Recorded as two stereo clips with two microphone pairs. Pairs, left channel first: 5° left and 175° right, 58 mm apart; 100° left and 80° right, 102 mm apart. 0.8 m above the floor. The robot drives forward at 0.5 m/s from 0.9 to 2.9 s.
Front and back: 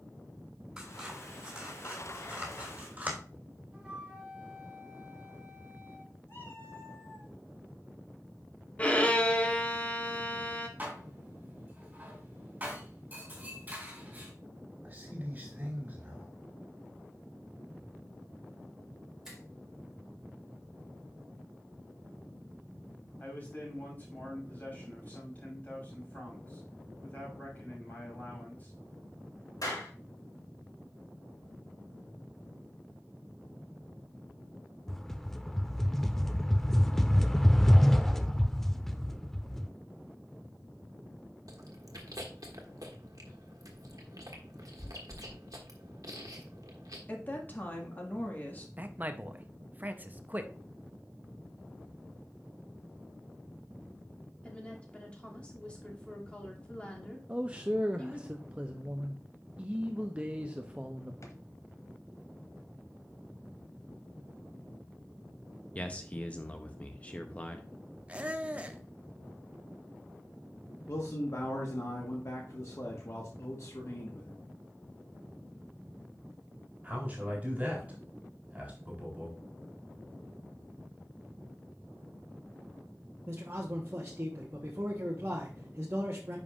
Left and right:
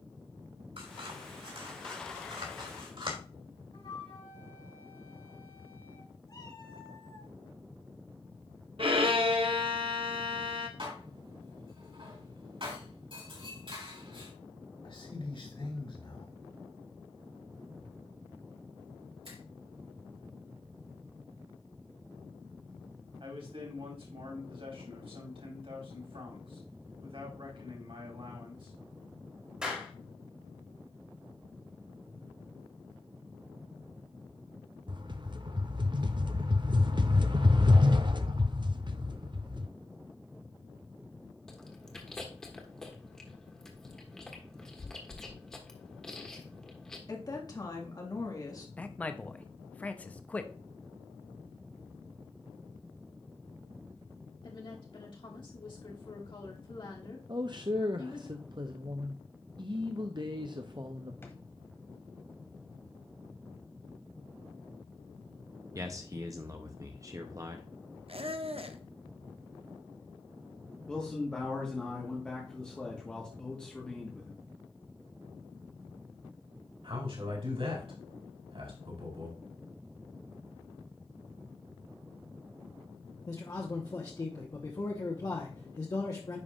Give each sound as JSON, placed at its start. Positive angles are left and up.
{"t": 0.8, "sound": "scissors", "azimuth_deg": -95, "distance_m": 3.0}
{"t": 3.7, "sound": "a flute", "azimuth_deg": 105, "distance_m": 3.5}
{"t": 6.3, "sound": "a cat meowing", "azimuth_deg": 50, "distance_m": 5.0}
{"t": 8.8, "sound": "a violin", "azimuth_deg": -60, "distance_m": 1.0}
{"t": 10.8, "sound": "dishes clattering", "azimuth_deg": -115, "distance_m": 4.0}
{"t": 14.8, "sound": "a man speaking", "azimuth_deg": 125, "distance_m": 2.5}
{"t": 19.2, "sound": "a finger snap", "azimuth_deg": -95, "distance_m": 3.5}
{"t": 23.2, "sound": "a man speaking", "azimuth_deg": -55, "distance_m": 5.5}
{"t": 29.6, "sound": "a clap", "azimuth_deg": 0, "distance_m": 3.0}
{"t": 34.9, "sound": "a rattle", "azimuth_deg": -75, "distance_m": 0.5}
{"t": 41.5, "sound": "chewing", "azimuth_deg": 180, "distance_m": 1.4}
{"t": 47.1, "sound": "a woman speaking", "azimuth_deg": 55, "distance_m": 1.6}
{"t": 48.8, "sound": "a man speaking", "azimuth_deg": 155, "distance_m": 0.6}
{"t": 54.4, "sound": "a woman speaking", "azimuth_deg": 70, "distance_m": 2.5}
{"t": 57.3, "sound": "a man speaking", "azimuth_deg": -110, "distance_m": 0.5}
{"t": 61.2, "sound": "a drawer", "azimuth_deg": 30, "distance_m": 1.2}
{"t": 65.8, "sound": "a man speaking", "azimuth_deg": -45, "distance_m": 0.7}
{"t": 68.1, "sound": "a squeak", "azimuth_deg": -105, "distance_m": 0.7}
{"t": 70.9, "sound": "a man speaking", "azimuth_deg": 20, "distance_m": 1.3}
{"t": 76.8, "sound": "a man speaking", "azimuth_deg": -110, "distance_m": 4.0}
{"t": 83.3, "sound": "a man speaking", "azimuth_deg": 140, "distance_m": 1.1}